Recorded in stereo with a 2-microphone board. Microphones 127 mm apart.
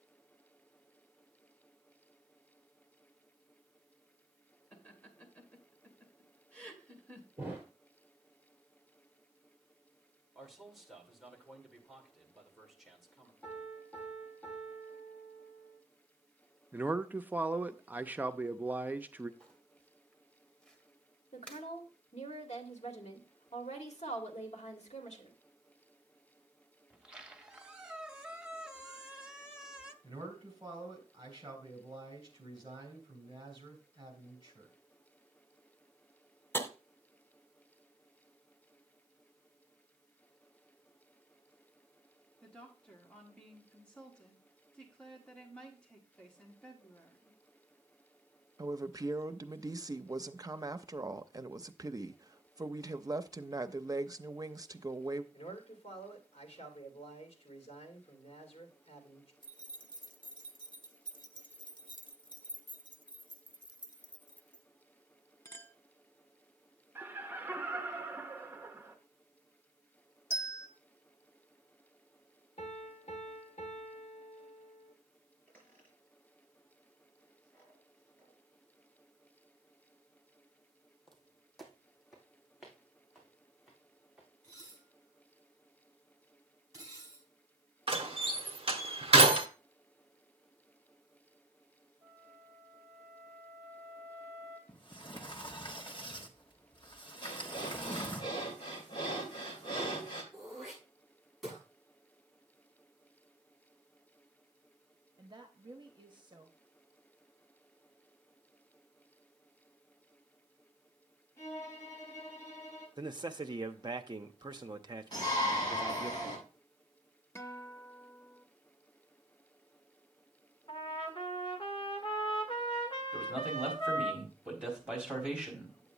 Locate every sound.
4.7 s laughter: 10° left (ahead or behind), 2.5 m
7.4 s a thud: 20° right (ahead or behind), 3 m
10.3 s a man speaking: centre (ahead or behind), 2.5 m
13.4 s a piano: 5° left (ahead or behind), 8 m
16.7 s a man speaking: 15° right (ahead or behind), 0.6 m
19.4 s crumpling: 10° left (ahead or behind), 1.7 m
21.3 s a woman speaking: 60° left (ahead or behind), 2.0 m
26.9 s a squeak: 10° right (ahead or behind), 0.8 m
30.0 s a man speaking: 35° right (ahead or behind), 3 m
36.5 s tapping: 15° left (ahead or behind), 1.0 m
42.4 s a woman speaking: 5° left (ahead or behind), 1.7 m
48.6 s a woman speaking: 30° right (ahead or behind), 0.6 m
55.3 s a man speaking: 55° left (ahead or behind), 3 m
59.4 s keys jangling: 40° left (ahead or behind), 0.9 m
65.5 s a clink: 20° left (ahead or behind), 0.8 m
67.0 s laughter: 15° right (ahead or behind), 1.0 m
70.3 s a bell: 20° left (ahead or behind), 1.4 m
72.6 s a piano: 65° left (ahead or behind), 1.9 m
75.5 s a squeak: 15° left (ahead or behind), 5 m
81.1 s footsteps: 5° left (ahead or behind), 1.7 m; by 84.3 s 5° right (ahead or behind), 5.5 m
84.4 s dishes clattering: 30° right (ahead or behind), 5.5 m
87.9 s a door slam: 45° right (ahead or behind), 1.0 m
92.0 s a flute: 25° right (ahead or behind), 5.5 m
94.7 s a sliding door: 40° left (ahead or behind), 1.2 m
97.2 s breathing: 40° left (ahead or behind), 2.5 m
100.3 s throat clearing: centre (ahead or behind), 6.5 m
105.2 s a woman speaking: 35° right (ahead or behind), 1.1 m
111.4 s a violin: 25° left (ahead or behind), 4.5 m
113.0 s a man speaking: 35° right (ahead or behind), 0.8 m
115.1 s a shout: 35° left (ahead or behind), 6 m
117.3 s a guitar: 20° left (ahead or behind), 0.7 m
120.7 s a trumpet: 40° left (ahead or behind), 1.7 m
123.1 s a man speaking: 10° right (ahead or behind), 4.5 m